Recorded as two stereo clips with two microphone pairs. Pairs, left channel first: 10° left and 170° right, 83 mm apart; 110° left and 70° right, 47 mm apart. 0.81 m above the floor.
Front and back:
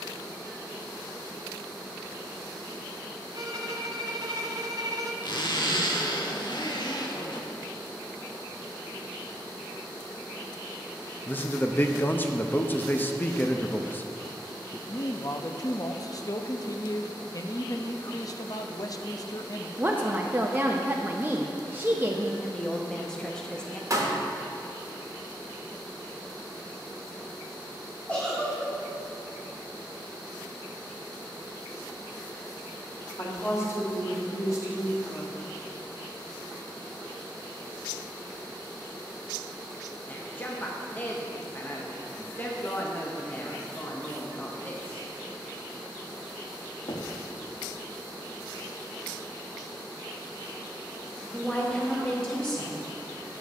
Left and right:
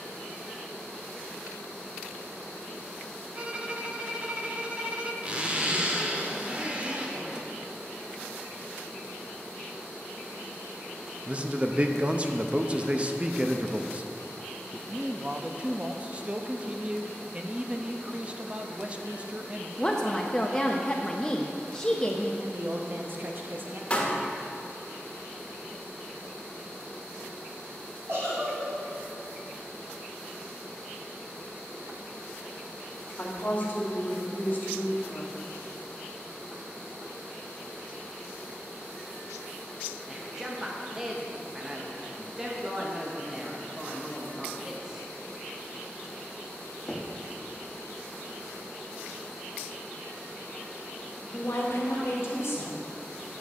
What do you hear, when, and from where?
3.4 s a violin: 135° right, 0.7 m
5.2 s a zipper: 10° right, 1.0 m
11.3 s a man speaking: 30° right, 0.5 m
14.9 s a man speaking: 15° right, 0.5 m
19.8 s a woman speaking: 165° left, 0.6 m
22.4 s a woman speaking: 65° right, 0.8 m
23.9 s a pop: 160° left, 1.4 m
28.1 s a giggle: 65° right, 2.5 m
33.2 s a woman speaking: 60° left, 1.9 m
40.1 s a man speaking: 10° right, 0.8 m
46.9 s knocking: 35° left, 0.9 m
51.3 s a woman speaking: 90° left, 2 m